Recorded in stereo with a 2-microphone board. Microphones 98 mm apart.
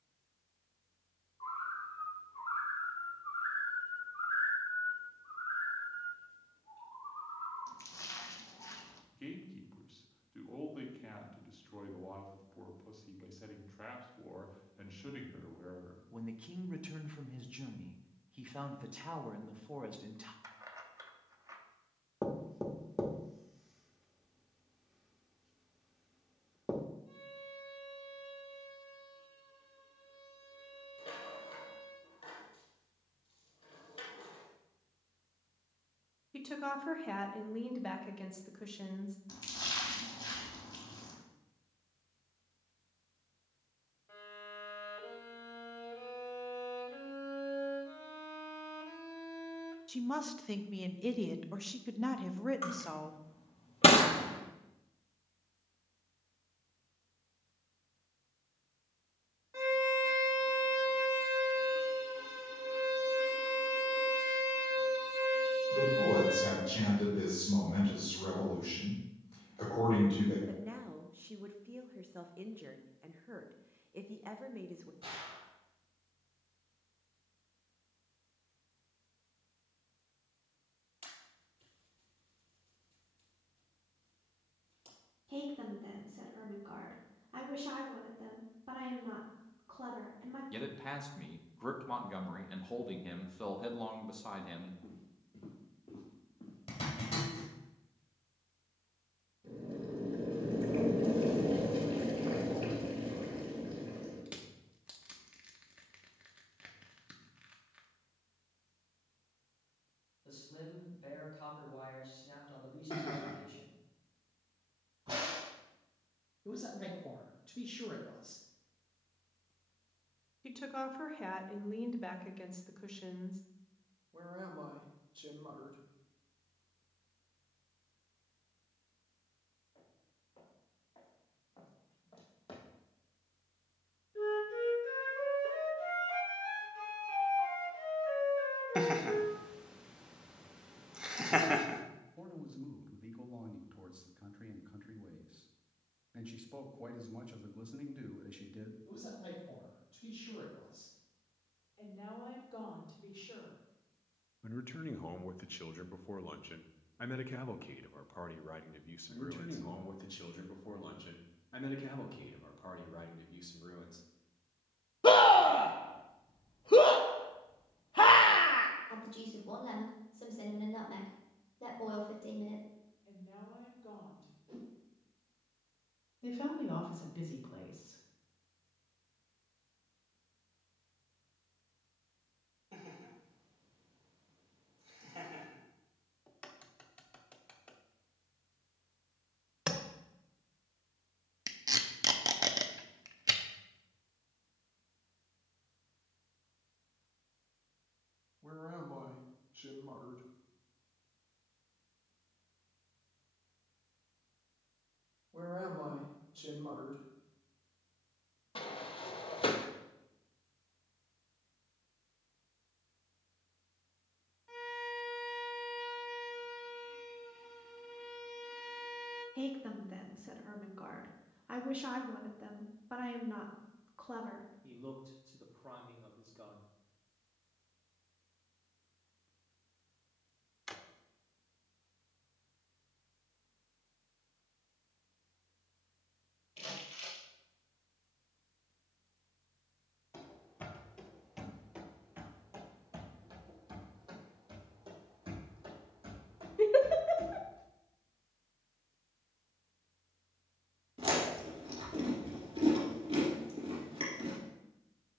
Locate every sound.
1.4 s a bird: 70° left (ahead or behind), 2 m
7.7 s a splash: 30° left (ahead or behind), 0.7 m
9.1 s a man speaking: centre (ahead or behind), 1.5 m
16.1 s a man speaking: 10° right (ahead or behind), 0.9 m
20.4 s keys jangling: 35° right (ahead or behind), 0.7 m
22.2 s knocking: 5° right (ahead or behind), 0.8 m
27.1 s a violin: 80° left, 4 m
31.0 s a rattle: 70° left (ahead or behind), 2.5 m
36.3 s a woman speaking: 5° left (ahead or behind), 1.0 m
39.3 s a splash: 45° left (ahead or behind), 1.4 m
44.1 s a violin: 25° left (ahead or behind), 0.9 m
49.9 s a woman speaking: centre (ahead or behind), 0.6 m
52.6 s crushing: 80° left, 1.0 m
59.5 s a violin: 30° right (ahead or behind), 1.8 m
65.7 s a man speaking: 75° left (ahead or behind), 2.5 m
70.5 s a woman speaking: 20° right (ahead or behind), 0.7 m
75.0 s a gunshot: 70° right (ahead or behind), 2.5 m
81.0 s a pop: 75° right (ahead or behind), 3 m
85.3 s a woman speaking: 60° right (ahead or behind), 1.5 m
90.5 s a man speaking: 5° left (ahead or behind), 0.9 m
94.8 s footsteps: 75° left (ahead or behind), 4.5 m; by 96.6 s 65° left (ahead or behind), 3 m
96.7 s a zipper: 75° left (ahead or behind), 2.5 m
99.4 s boiling: 70° right (ahead or behind), 4 m
104.3 s crushing: 10° right (ahead or behind), 1.0 m
110.2 s a man speaking: 70° left (ahead or behind), 4.5 m
112.9 s laughter: 60° left (ahead or behind), 2.5 m
115.1 s a crack: 60° right (ahead or behind), 3 m
116.5 s a man speaking: 10° left (ahead or behind), 1.3 m
120.4 s a woman speaking: 5° left (ahead or behind), 0.9 m
124.1 s a woman speaking: 50° right (ahead or behind), 1.3 m
129.8 s footsteps: 70° left (ahead or behind), 4 m; by 132.7 s 60° left (ahead or behind), 2.0 m
134.2 s a flute: 55° left (ahead or behind), 3 m
138.8 s laughter: 10° right (ahead or behind), 0.9 m
142.2 s a man speaking: 10° right (ahead or behind), 1.0 m
148.8 s a man speaking: 80° left, 4 m
151.8 s a woman speaking: 45° left (ahead or behind), 2 m
154.4 s a man speaking: 20° left (ahead or behind), 0.5 m
159.1 s a man speaking: 40° left (ahead or behind), 1.1 m
165.0 s a scream: 50° left (ahead or behind), 0.6 m
168.9 s a woman speaking: 80° left, 3 m
173.1 s a woman speaking: 75° left (ahead or behind), 3.5 m
174.5 s a whoosh: 45° right (ahead or behind), 1.6 m
176.2 s a woman speaking: 65° left (ahead or behind), 2.0 m
182.7 s laughter: 70° right (ahead or behind), 3 m
186.3 s a crack: 10° left (ahead or behind), 0.8 m
189.7 s tapping: 10° right (ahead or behind), 1.0 m
191.5 s tape being pulled: 35° right (ahead or behind), 0.5 m
198.4 s a woman speaking: 20° right (ahead or behind), 1.2 m
205.3 s a woman speaking: 75° right (ahead or behind), 3 m
208.6 s a sliding door: 60° left (ahead or behind), 0.7 m
214.5 s a violin: 5° left (ahead or behind), 1.1 m
219.3 s a woman speaking: 15° right (ahead or behind), 1.5 m
224.6 s a man speaking: 25° right (ahead or behind), 0.9 m
230.7 s a drawer: centre (ahead or behind), 0.6 m
236.6 s crumpling: 80° left, 1.9 m
240.1 s running footsteps: 25° left (ahead or behind), 1.4 m; by 247.6 s 70° right (ahead or behind), 3.5 m
246.6 s a giggle: 20° left (ahead or behind), 1.0 m
251.0 s chewing: 70° right (ahead or behind), 2 m